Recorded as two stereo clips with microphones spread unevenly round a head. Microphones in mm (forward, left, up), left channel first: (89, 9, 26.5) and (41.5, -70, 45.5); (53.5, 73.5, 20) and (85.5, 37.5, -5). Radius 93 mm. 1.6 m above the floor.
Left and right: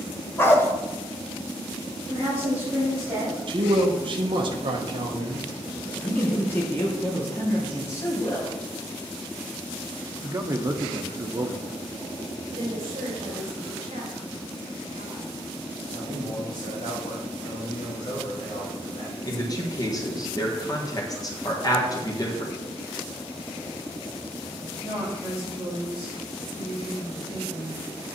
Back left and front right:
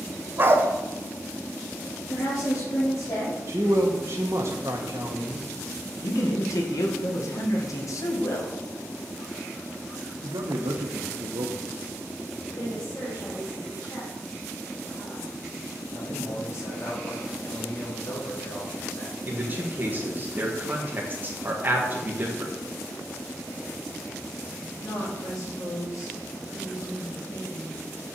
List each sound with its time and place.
0.4 s a dog barking: straight ahead, 1.4 m
2.1 s a woman speaking: 155° left, 4.5 m
3.5 s a man speaking: 125° right, 0.9 m
6.0 s a man speaking: 135° left, 1.6 m
10.2 s a man speaking: 70° right, 0.9 m
12.5 s a woman speaking: 170° right, 3.5 m
15.9 s a man speaking: 110° left, 4 m
19.3 s a man speaking: 10° left, 1.7 m
24.8 s a woman speaking: 140° left, 3.5 m